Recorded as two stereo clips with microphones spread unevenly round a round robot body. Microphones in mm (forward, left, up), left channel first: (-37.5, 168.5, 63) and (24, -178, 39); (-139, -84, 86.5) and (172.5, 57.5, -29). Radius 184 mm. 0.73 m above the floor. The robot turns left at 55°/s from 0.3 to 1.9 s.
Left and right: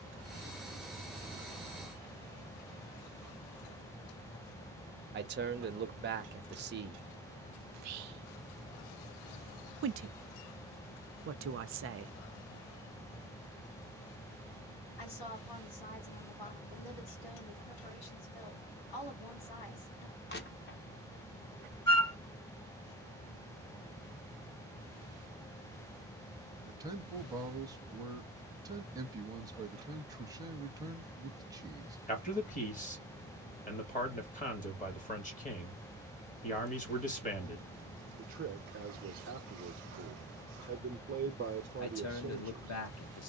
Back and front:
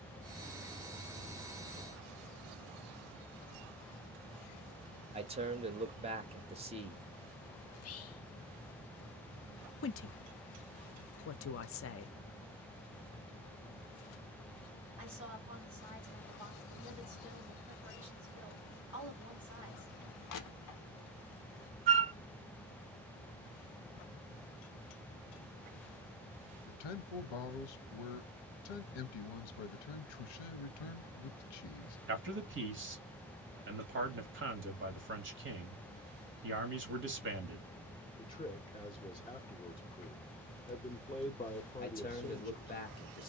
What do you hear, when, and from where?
5.1 s a man speaking: 30° right, 0.7 m
7.7 s whispering: 100° right, 0.6 m
9.8 s a woman speaking: 95° right, 0.6 m
15.0 s a woman speaking: 90° left, 2.5 m
20.3 s crushing: 165° left, 0.6 m
21.9 s a flute: 55° left, 1.5 m
26.7 s a man speaking: 155° right, 0.8 m
32.1 s a man speaking: 35° left, 1.5 m
38.2 s a man speaking: 55° right, 0.8 m
41.8 s a man speaking: 130° left, 1.0 m